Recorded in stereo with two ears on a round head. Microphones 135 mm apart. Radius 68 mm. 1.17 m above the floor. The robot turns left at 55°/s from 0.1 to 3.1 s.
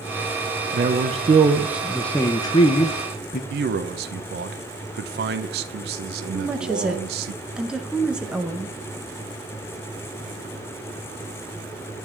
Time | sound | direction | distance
0.7 | a man speaking | 115° right | 0.5 m
3.5 | a man speaking | 70° right (ahead or behind) | 0.6 m
6.3 | a woman speaking | 5° right (ahead or behind) | 0.7 m